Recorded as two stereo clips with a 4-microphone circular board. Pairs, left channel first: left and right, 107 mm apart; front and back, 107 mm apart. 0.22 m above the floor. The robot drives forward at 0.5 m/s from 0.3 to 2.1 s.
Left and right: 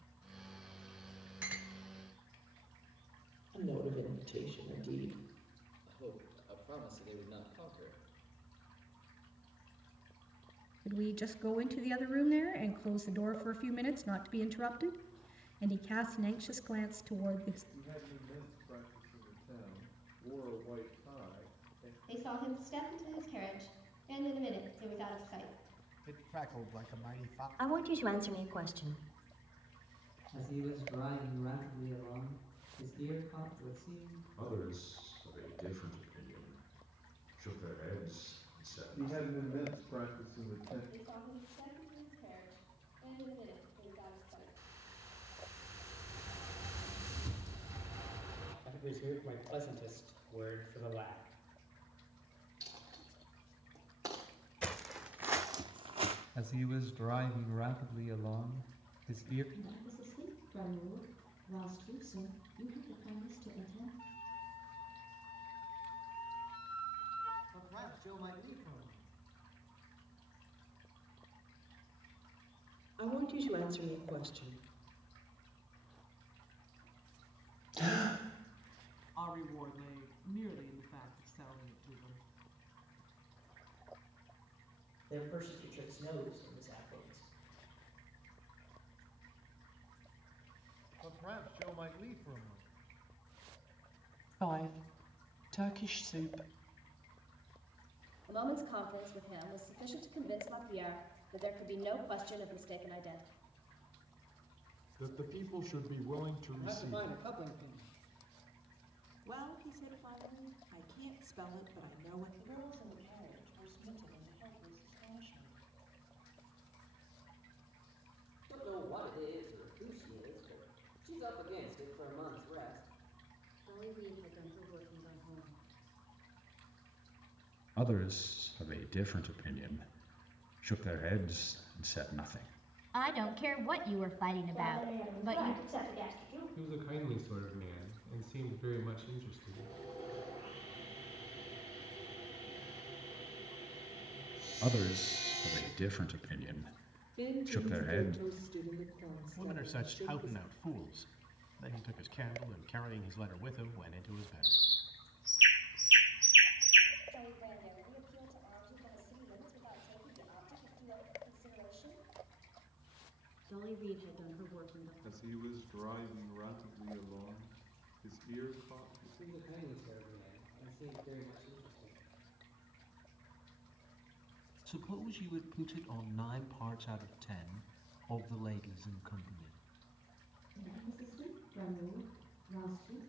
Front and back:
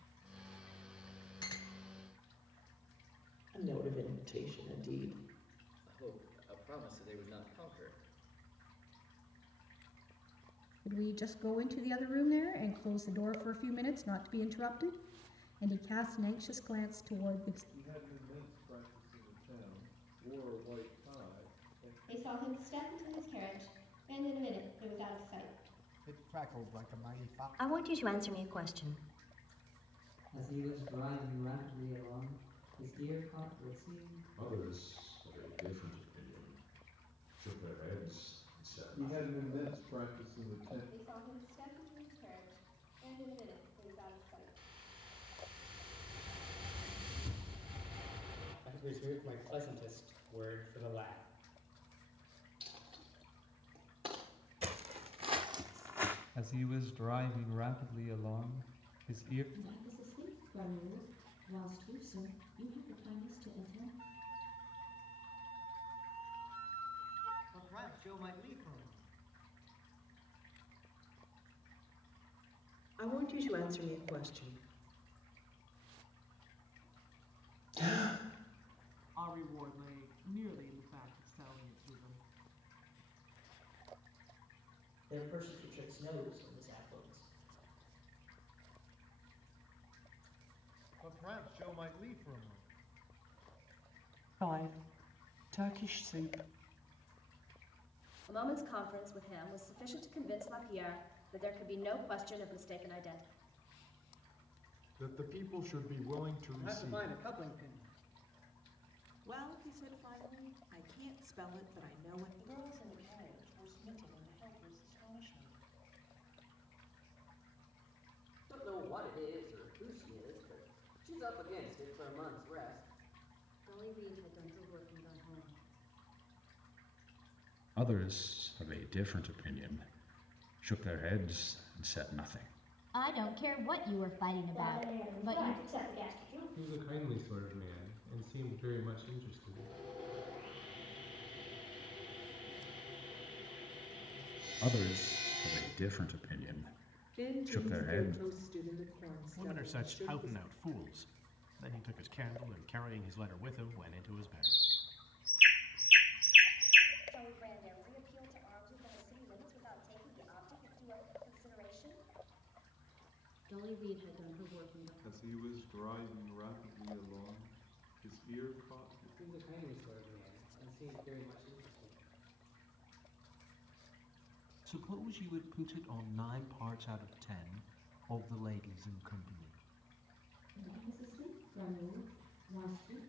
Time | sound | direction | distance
1.4 | a clink | 20° right | 1.1 m
3.5 | a woman speaking | 95° right | 4.5 m
5.9 | a man speaking | 105° right | 3.5 m
10.8 | a woman speaking | 5° left | 1.3 m
17.7 | a man speaking | 160° left | 8.5 m
22.1 | a woman speaking | straight behind | 5.5 m
26.1 | a man speaking | 175° left | 1.1 m
27.6 | a woman speaking | 105° right | 1.1 m
30.3 | a man speaking | 175° left | 8 m
34.4 | a man speaking | 175° left | 9.5 m
39.0 | a man speaking | 165° left | 9.5 m
40.9 | a woman speaking | 95° right | 5.5 m
44.6 | a whoosh | 150° right | 1.6 m
48.6 | a man speaking | 155° right | 6 m
52.6 | a dropped coin | 145° right | 2.5 m
54.6 | footsteps | 170° left | 0.7 m
56.4 | a man speaking | 125° right | 1.6 m
59.5 | a woman speaking | 170° left | 7 m
64.0 | a flute | 155° left | 1.1 m
67.5 | a man speaking | 110° right | 1.9 m
73.0 | a woman speaking | 80° right | 3 m
77.7 | a gasp | 175° right | 7.5 m
79.2 | a woman speaking | 165° left | 1.5 m
85.1 | a man speaking | 165° right | 10 m
91.0 | a man speaking | 125° right | 1.0 m
94.4 | a woman speaking | 170° left | 1.1 m
98.3 | a woman speaking | 90° right | 2.0 m
105.0 | a man speaking | 125° right | 2 m
106.6 | a man speaking | 110° right | 2.5 m
109.2 | a woman speaking | 135° right | 1.8 m
112.4 | a woman speaking | 95° right | 5.5 m
118.5 | a woman speaking | 100° right | 6 m
123.7 | a woman speaking | 65° right | 2.5 m
127.8 | a man speaking | 130° left | 1.2 m
132.9 | a woman speaking | 15° right | 1.2 m
134.5 | a woman speaking | 165° right | 8.5 m
136.6 | a man speaking | 170° right | 1.8 m
139.6 | sawing | 140° right | 3.5 m
144.6 | a man speaking | 15° left | 1.2 m
147.2 | a woman speaking | 95° right | 4 m
149.4 | a man speaking | 155° left | 1.1 m
154.4 | a bird | 110° right | 0.8 m
157.1 | a woman speaking | 85° right | 4 m
163.5 | a woman speaking | 155° right | 2 m
165.0 | a man speaking | 60° right | 1.7 m
169.2 | a man speaking | 130° right | 4.5 m
174.7 | a man speaking | 170° left | 1.3 m
180.6 | a woman speaking | 170° left | 10 m